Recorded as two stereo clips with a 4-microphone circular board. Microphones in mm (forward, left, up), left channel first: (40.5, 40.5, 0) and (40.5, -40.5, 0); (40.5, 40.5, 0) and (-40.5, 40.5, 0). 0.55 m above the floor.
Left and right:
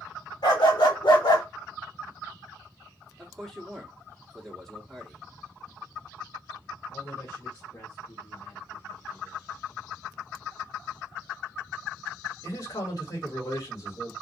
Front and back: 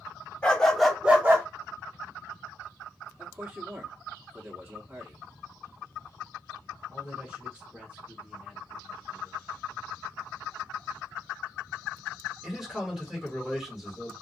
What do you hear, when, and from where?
0.4 s a dog barking: 75° left, 1.3 m; by 1.4 s 130° left, 0.9 m
3.2 s a man speaking: 170° left, 1.1 m
6.9 s a man speaking: 120° left, 1.0 m
12.4 s a man speaking: 95° left, 1.7 m